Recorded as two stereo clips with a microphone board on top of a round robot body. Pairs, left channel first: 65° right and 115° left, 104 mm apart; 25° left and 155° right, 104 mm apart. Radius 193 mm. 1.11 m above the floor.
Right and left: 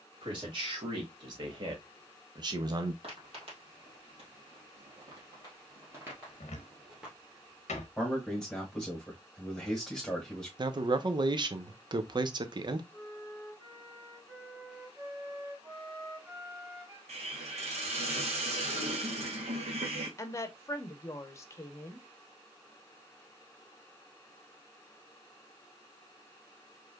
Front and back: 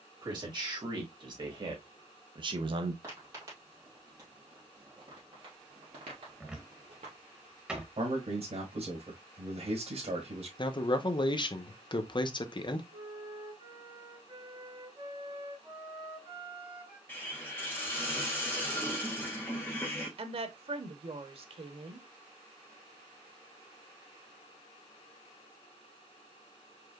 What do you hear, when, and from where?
0.2 s a man speaking: 155° left, 2 m; by 2.9 s 165° left, 0.5 m
3.0 s footsteps: 145° left, 2.5 m; by 7.2 s 160° right, 1.6 m
6.4 s a cupboard door: 75° right, 0.7 m
8.0 s a man speaking: 150° right, 1.7 m
10.6 s a man speaking: 65° left, 0.8 m
12.9 s a flute: straight behind, 2.5 m
17.1 s a hiss: 95° left, 0.8 m
20.2 s a woman speaking: 130° right, 0.9 m